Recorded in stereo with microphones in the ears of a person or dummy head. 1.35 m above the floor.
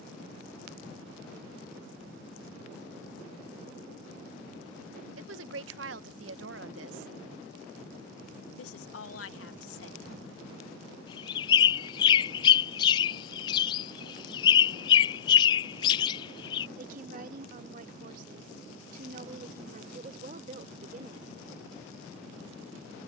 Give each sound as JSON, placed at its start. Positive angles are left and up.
{"t": 5.2, "sound": "a woman speaking", "side_deg": -70}
{"t": 8.6, "sound": "a woman speaking", "side_deg": 70}
{"t": 11.1, "sound": "a bird", "side_deg": 30}
{"t": 16.8, "sound": "a woman speaking", "side_deg": -50}
{"t": 19.9, "sound": "a woman speaking", "side_deg": -45}